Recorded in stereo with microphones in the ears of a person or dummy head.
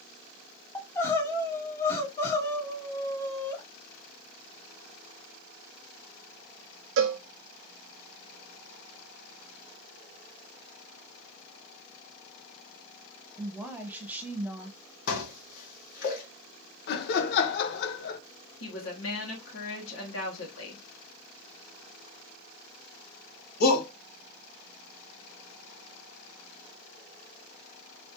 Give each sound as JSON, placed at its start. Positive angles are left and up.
{"t": 0.8, "sound": "crying", "side_deg": 15, "distance_m": 0.9}
{"t": 7.0, "sound": "a cowbell", "side_deg": -70, "distance_m": 0.6}
{"t": 13.4, "sound": "a woman speaking", "side_deg": -10, "distance_m": 1.0}
{"t": 15.1, "sound": "dishes clattering", "side_deg": 70, "distance_m": 1.9}
{"t": 16.9, "sound": "laughter", "side_deg": 65, "distance_m": 0.8}
{"t": 18.6, "sound": "a woman speaking", "side_deg": 80, "distance_m": 1.8}
{"t": 23.6, "sound": "a shout", "side_deg": 65, "distance_m": 1.7}